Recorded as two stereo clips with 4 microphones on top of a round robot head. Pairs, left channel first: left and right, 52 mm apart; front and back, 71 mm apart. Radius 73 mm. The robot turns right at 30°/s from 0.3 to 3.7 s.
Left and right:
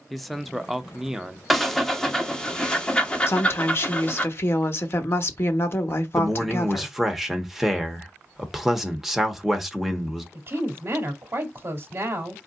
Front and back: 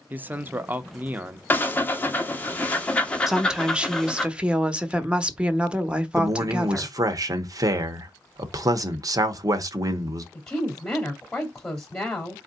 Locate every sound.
0.1 s a man speaking: straight behind, 0.7 m; by 1.4 s 150° right, 0.7 m
1.5 s breathing: straight ahead, 1.1 m; by 4.3 s 70° left, 1.1 m
3.3 s a woman speaking: 95° left, 1.1 m; by 6.9 s 110° left, 1.1 m
6.1 s a man speaking: 175° right, 1.1 m
10.3 s a woman speaking: 75° right, 1.4 m